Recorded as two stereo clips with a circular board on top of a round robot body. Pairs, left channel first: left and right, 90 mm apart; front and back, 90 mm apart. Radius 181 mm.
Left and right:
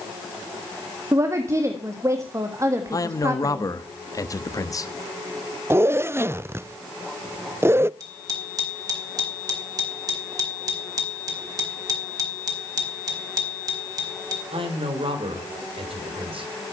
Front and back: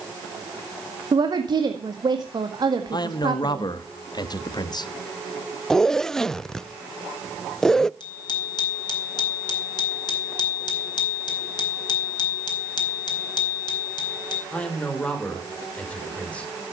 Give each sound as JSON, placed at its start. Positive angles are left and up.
{"t": 1.1, "sound": "a woman speaking", "azimuth_deg": -145, "distance_m": 2.0}
{"t": 2.9, "sound": "a man speaking", "azimuth_deg": 40, "distance_m": 1.3}
{"t": 5.7, "sound": "a zipper", "azimuth_deg": -75, "distance_m": 0.6}
{"t": 8.0, "sound": "a bicycle bell", "azimuth_deg": -40, "distance_m": 4.5}
{"t": 14.5, "sound": "a man speaking", "azimuth_deg": -75, "distance_m": 4.0}